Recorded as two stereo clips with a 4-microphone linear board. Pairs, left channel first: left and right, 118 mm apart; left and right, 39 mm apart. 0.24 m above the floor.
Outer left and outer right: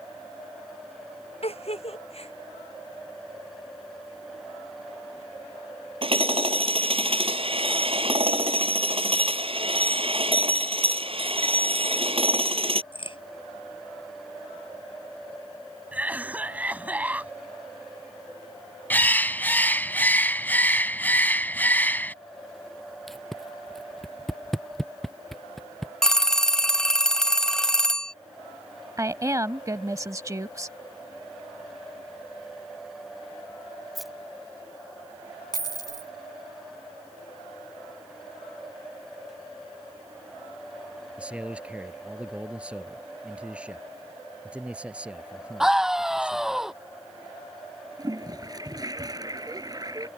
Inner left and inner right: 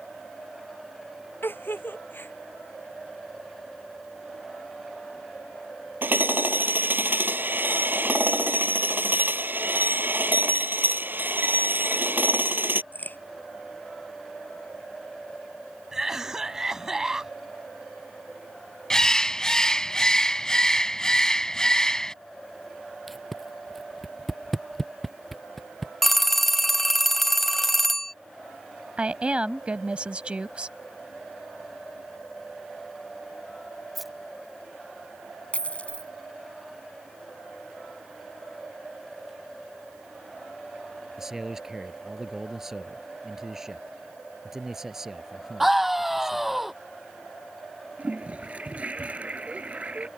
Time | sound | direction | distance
1.4 | a giggle | 60° left (ahead or behind) | ?
6.0 | hammering | 55° right (ahead or behind) | ?
12.9 | a crack | 50° left (ahead or behind) | ?
15.9 | a cough | 15° right (ahead or behind) | ?
18.9 | a bird | 15° left (ahead or behind) | ?
23.1 | tape being pulled | centre (ahead or behind) | ?
26.0 | a phone ringing | 5° left (ahead or behind) | ?
29.0 | a woman speaking | 30° right (ahead or behind) | ?
34.0 | keys jangling | centre (ahead or behind) | ?
35.5 | a dropped coin | 35° left (ahead or behind) | ?
41.2 | a man speaking | 10° right (ahead or behind) | ?
45.6 | a scream | 5° right (ahead or behind) | ?
48.0 | a toilet flushing | 35° right (ahead or behind) | ?